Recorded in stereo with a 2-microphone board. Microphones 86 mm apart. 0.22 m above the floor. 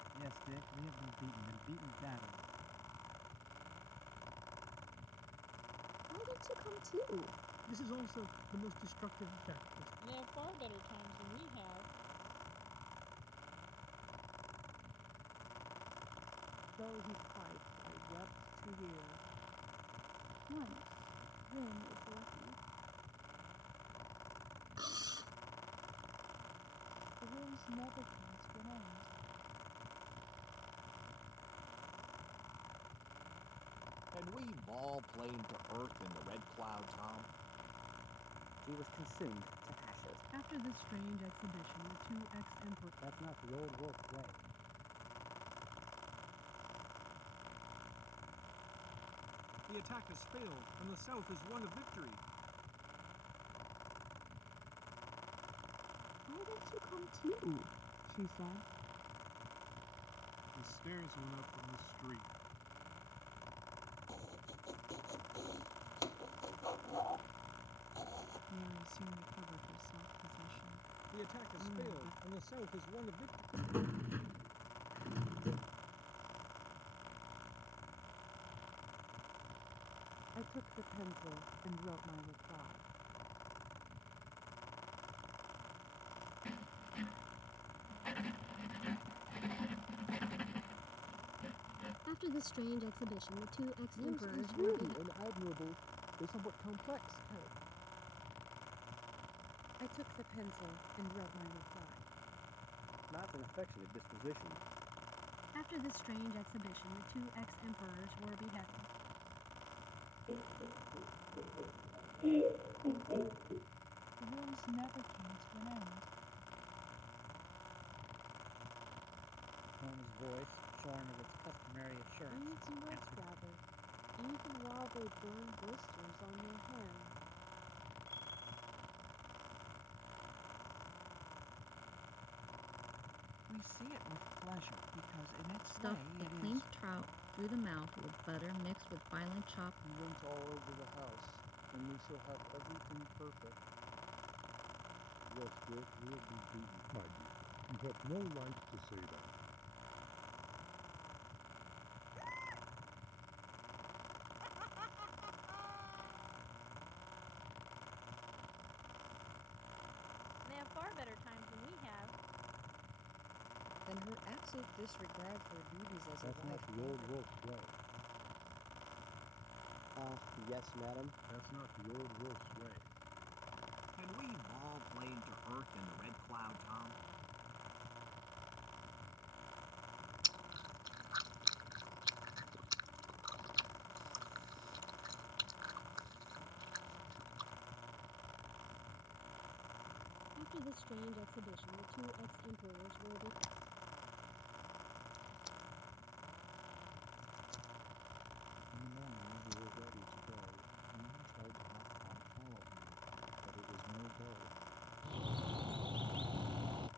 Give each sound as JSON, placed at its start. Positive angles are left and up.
{"t": 0.1, "sound": "a man speaking", "side_deg": -35}
{"t": 6.1, "sound": "a woman speaking", "side_deg": -45}
{"t": 7.7, "sound": "a man speaking", "side_deg": 45}
{"t": 10.0, "sound": "a woman speaking", "side_deg": 60}
{"t": 16.8, "sound": "a woman speaking", "side_deg": 0}
{"t": 20.5, "sound": "a woman speaking", "side_deg": -55}
{"t": 24.8, "sound": "cutlery clinking", "side_deg": -50}
{"t": 27.2, "sound": "a woman speaking", "side_deg": 35}
{"t": 34.1, "sound": "a man speaking", "side_deg": -5}
{"t": 38.6, "sound": "a man speaking", "side_deg": 35}
{"t": 40.3, "sound": "a woman speaking", "side_deg": -20}
{"t": 43.0, "sound": "a man speaking", "side_deg": 20}
{"t": 49.7, "sound": "a man speaking", "side_deg": -30}
{"t": 56.3, "sound": "a woman speaking", "side_deg": 40}
{"t": 60.5, "sound": "a man speaking", "side_deg": 35}
{"t": 64.1, "sound": "chopping", "side_deg": 40}
{"t": 68.5, "sound": "a woman speaking", "side_deg": 5}
{"t": 71.1, "sound": "a man speaking", "side_deg": 45}
{"t": 73.5, "sound": "a drawer", "side_deg": -25}
{"t": 80.3, "sound": "a woman speaking", "side_deg": 15}
{"t": 86.5, "sound": "writing", "side_deg": 15}
{"t": 92.1, "sound": "a woman speaking", "side_deg": 60}
{"t": 94.0, "sound": "a man speaking", "side_deg": 10}
{"t": 99.8, "sound": "a woman speaking", "side_deg": 35}
{"t": 103.1, "sound": "a man speaking", "side_deg": -25}
{"t": 105.5, "sound": "a woman speaking", "side_deg": 25}
{"t": 110.3, "sound": "laughter", "side_deg": -20}
{"t": 114.2, "sound": "a woman speaking", "side_deg": 5}
{"t": 119.8, "sound": "a man speaking", "side_deg": -25}
{"t": 122.2, "sound": "a woman speaking", "side_deg": 5}
{"t": 128.1, "sound": "a bell", "side_deg": 35}
{"t": 133.5, "sound": "a woman speaking", "side_deg": -25}
{"t": 135.6, "sound": "a woman speaking", "side_deg": -15}
{"t": 139.8, "sound": "a man speaking", "side_deg": -45}
{"t": 145.3, "sound": "a man speaking", "side_deg": -70}
{"t": 146.9, "sound": "a man speaking", "side_deg": -55}
{"t": 152.2, "sound": "a baby crying", "side_deg": 5}
{"t": 154.4, "sound": "laughter", "side_deg": -25}
{"t": 160.4, "sound": "a woman speaking", "side_deg": -10}
{"t": 163.9, "sound": "a woman speaking", "side_deg": 5}
{"t": 166.2, "sound": "a man speaking", "side_deg": 65}
{"t": 170.0, "sound": "a man speaking", "side_deg": -50}
{"t": 171.3, "sound": "a man speaking", "side_deg": 20}
{"t": 174.0, "sound": "a man speaking", "side_deg": -25}
{"t": 180.2, "sound": "chewing", "side_deg": -50}
{"t": 190.4, "sound": "a woman speaking", "side_deg": -80}
{"t": 193.4, "sound": "scissors", "side_deg": -10}
{"t": 198.7, "sound": "a man speaking", "side_deg": -50}
{"t": 205.0, "sound": "a bird", "side_deg": -65}